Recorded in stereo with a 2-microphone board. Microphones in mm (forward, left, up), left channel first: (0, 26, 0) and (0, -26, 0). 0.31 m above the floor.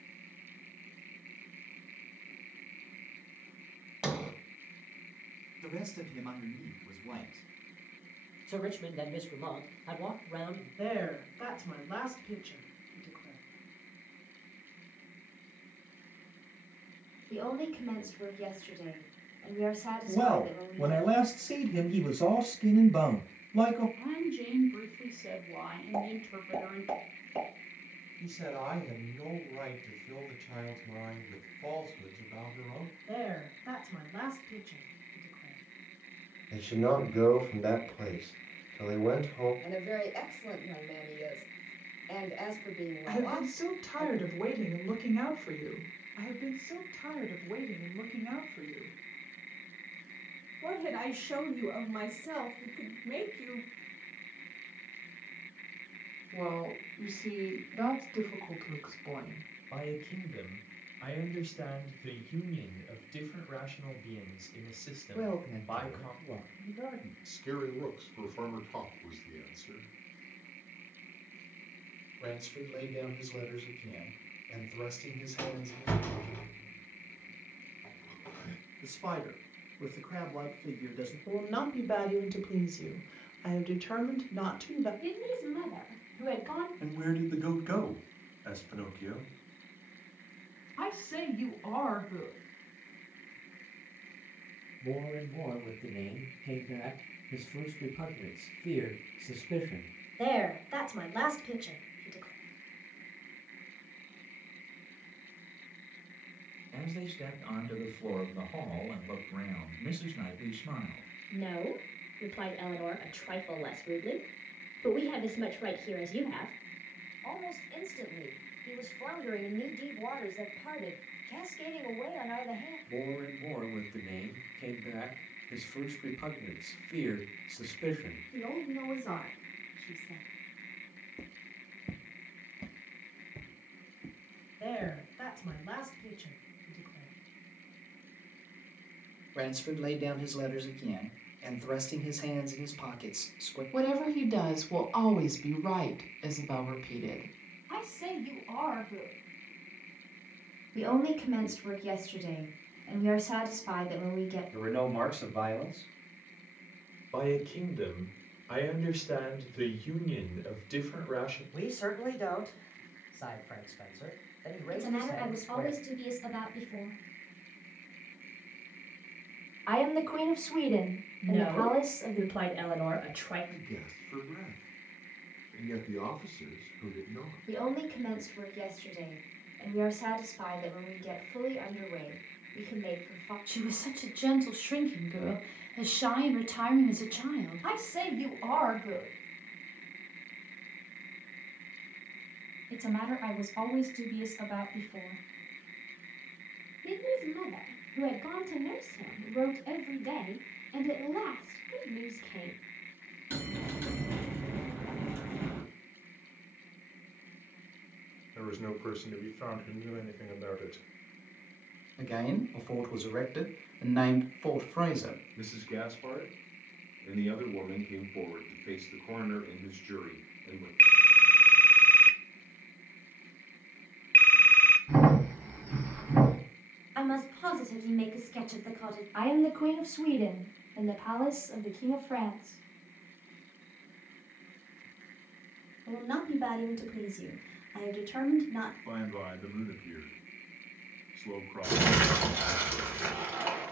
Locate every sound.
4.0 s a sliding door: 15° right (ahead or behind), 0.8 m
5.6 s a man speaking: 25° right (ahead or behind), 2 m
8.5 s a man speaking: 20° right (ahead or behind), 1.0 m
10.8 s a woman speaking: 15° right (ahead or behind), 1.5 m
17.3 s a woman speaking: 40° right (ahead or behind), 1.8 m
20.1 s a man speaking: 5° left (ahead or behind), 1.3 m
24.0 s a woman speaking: 30° right (ahead or behind), 1.4 m
25.9 s a pop: 50° right (ahead or behind), 2.0 m
28.2 s a man speaking: 5° right (ahead or behind), 2 m
33.1 s a woman speaking: 50° right (ahead or behind), 1.8 m
36.5 s a man speaking: 15° right (ahead or behind), 1.7 m
39.6 s a woman speaking: 10° left (ahead or behind), 1.4 m
43.1 s a woman speaking: centre (ahead or behind), 1.0 m
46.2 s a woman speaking: 40° right (ahead or behind), 1.1 m
50.6 s a woman speaking: 40° right (ahead or behind), 1.5 m
56.3 s a woman speaking: 35° right (ahead or behind), 1.2 m
59.7 s a man speaking: 15° left (ahead or behind), 1.2 m
65.1 s a man speaking: 30° left (ahead or behind), 1.2 m
67.2 s a man speaking: 10° right (ahead or behind), 1.2 m
72.2 s a man speaking: 15° right (ahead or behind), 1.8 m
75.4 s a rattle: 35° left (ahead or behind), 0.8 m
78.8 s a man speaking: 55° right (ahead or behind), 1.9 m
81.3 s a woman speaking: 10° left (ahead or behind), 1.0 m
85.0 s a woman speaking: 55° right (ahead or behind), 2.5 m
86.8 s a man speaking: 45° right (ahead or behind), 1.4 m
90.8 s a woman speaking: 30° left (ahead or behind), 1.4 m
94.8 s a man speaking: 15° right (ahead or behind), 1.4 m
100.2 s a woman speaking: 15° right (ahead or behind), 1.1 m
106.7 s a man speaking: 15° right (ahead or behind), 0.9 m
111.3 s a woman speaking: 15° left (ahead or behind), 1.3 m
117.2 s a woman speaking: 15° left (ahead or behind), 1.2 m
122.9 s a man speaking: centre (ahead or behind), 0.9 m
128.3 s a woman speaking: 20° left (ahead or behind), 1.5 m
131.2 s footsteps: 60° left (ahead or behind), 0.7 m; by 135.6 s 60° right (ahead or behind), 2.0 m
134.6 s a woman speaking: 15° left (ahead or behind), 1.4 m
139.3 s a man speaking: 15° right (ahead or behind), 1.0 m
143.7 s a woman speaking: 5° right (ahead or behind), 0.9 m
147.7 s a woman speaking: 15° right (ahead or behind), 1.8 m
150.8 s a woman speaking: 55° right (ahead or behind), 1.9 m
154.5 s a man speaking: 35° right (ahead or behind), 2 m
157.1 s a man speaking: 5° right (ahead or behind), 1.4 m
161.5 s a man speaking: 30° left (ahead or behind), 1.1 m
164.7 s a woman speaking: 30° right (ahead or behind), 2.5 m
169.7 s a woman speaking: 20° left (ahead or behind), 1.2 m
171.2 s a woman speaking: 30° right (ahead or behind), 1.6 m
173.5 s a man speaking: 15° left (ahead or behind), 1.0 m
177.5 s a woman speaking: 55° right (ahead or behind), 2.5 m
183.5 s a woman speaking: 35° right (ahead or behind), 1.1 m
187.6 s a woman speaking: 35° right (ahead or behind), 2.5 m
192.7 s a woman speaking: 50° right (ahead or behind), 1.5 m
196.8 s a woman speaking: 55° right (ahead or behind), 2.0 m
203.3 s a bell: 55° right (ahead or behind), 1.7 m
208.3 s a man speaking: 10° left (ahead or behind), 1.0 m
212.0 s a man speaking: 15° right (ahead or behind), 1.2 m
215.3 s a man speaking: 60° right (ahead or behind), 2 m
220.8 s a phone ringing: 45° left (ahead or behind), 0.6 m
224.9 s a crack: 45° right (ahead or behind), 1.9 m
226.9 s a woman speaking: 40° right (ahead or behind), 1.8 m
229.1 s a woman speaking: 50° right (ahead or behind), 2 m
235.9 s a woman speaking: 45° right (ahead or behind), 1.8 m
238.8 s a man speaking: 65° right (ahead or behind), 2 m
241.6 s crumpling: 45° right (ahead or behind), 1.3 m